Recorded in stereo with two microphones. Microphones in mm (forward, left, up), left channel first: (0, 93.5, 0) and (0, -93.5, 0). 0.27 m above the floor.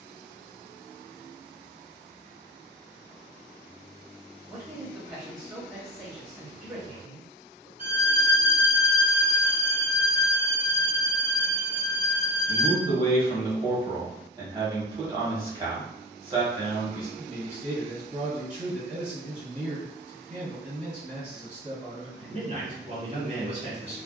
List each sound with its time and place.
4.5 s a man speaking: 5° right (ahead or behind), 1.0 m
7.8 s a violin: 30° left (ahead or behind), 1.5 m
12.5 s a man speaking: 25° right (ahead or behind), 1.0 m
17.2 s a man speaking: 40° right (ahead or behind), 1.7 m
22.2 s a man speaking: 35° right (ahead or behind), 1.2 m